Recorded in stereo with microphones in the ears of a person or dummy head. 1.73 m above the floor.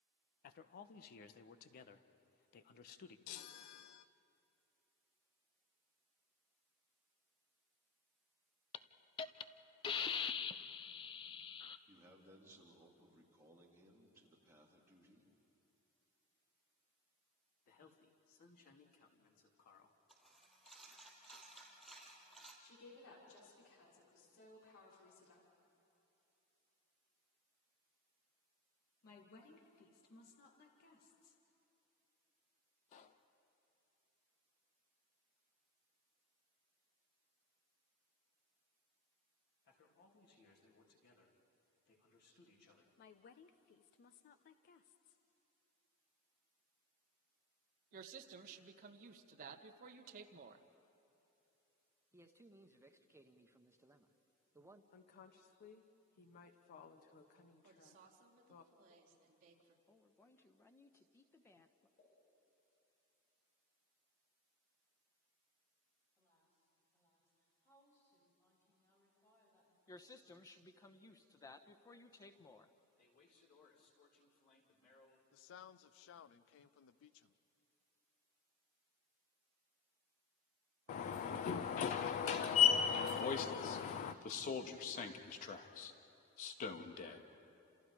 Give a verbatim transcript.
After all these years they were together, they understood each other. You have then some hope of recalling him to the path of duty? The healthy, sunshiny countenance of Carl. She gave it up just because it was so powerfully seductive. My wedding feast must not let guests. After all these years they were together, they understood each other. My wedding feast must not let guests. Your system should become used to that before you take more. He has two means of extricating me from this dilemma. The one, unconsciously, he might fall into a cunning trap. Or to saw someone with the legs and beg for... Oh, we're going to run you to beat the band. Alas, alas, how soon I can now require that... Your system should become used to that before you take more. A wasted ore is scorching flank of marrow... The sounds of shouting came from the beacon. Voices. The soldier sank in his tracks, stone dead.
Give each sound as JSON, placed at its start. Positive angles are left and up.
{"t": 0.4, "sound": "a man speaking", "side_deg": 50, "distance_m": 1.5}
{"t": 3.3, "sound": "a chime", "side_deg": 45, "distance_m": 1.0}
{"t": 8.7, "sound": "a hiss", "side_deg": 25, "distance_m": 0.9}
{"t": 11.9, "sound": "a man speaking", "side_deg": -15, "distance_m": 3.5}
{"t": 17.7, "sound": "a man speaking", "side_deg": 60, "distance_m": 2.0}
{"t": 20.1, "sound": "a dropped coin", "side_deg": 0, "distance_m": 3.5}
{"t": 22.6, "sound": "a woman speaking", "side_deg": 90, "distance_m": 6.0}
{"t": 29.0, "sound": "a woman speaking", "side_deg": 55, "distance_m": 2.5}
{"t": 32.9, "sound": "a pop", "side_deg": 40, "distance_m": 1.2}
{"t": 39.7, "sound": "a man speaking", "side_deg": 65, "distance_m": 3.5}
{"t": 43.0, "sound": "a woman speaking", "side_deg": 50, "distance_m": 0.7}
{"t": 47.9, "sound": "a woman speaking", "side_deg": -50, "distance_m": 1.5}
{"t": 52.1, "sound": "a man speaking", "side_deg": -10, "distance_m": 0.9}
{"t": 54.9, "sound": "a woman speaking", "side_deg": 55, "distance_m": 1.6}
{"t": 57.6, "sound": "a woman speaking", "side_deg": -50, "distance_m": 4.0}
{"t": 59.9, "sound": "a woman speaking", "side_deg": 20, "distance_m": 1.1}
{"t": 62.0, "sound": "a pop", "side_deg": 45, "distance_m": 10.0}
{"t": 66.2, "sound": "a woman speaking", "side_deg": 10, "distance_m": 8.5}
{"t": 69.9, "sound": "a woman speaking", "side_deg": 25, "distance_m": 1.1}
{"t": 73.0, "sound": "a man speaking", "side_deg": 55, "distance_m": 4.5}
{"t": 75.3, "sound": "a man speaking", "side_deg": 80, "distance_m": 0.8}
{"t": 80.9, "sound": "a door slam", "side_deg": 40, "distance_m": 0.8}
{"t": 83.1, "sound": "a man speaking", "side_deg": 45, "distance_m": 2.0}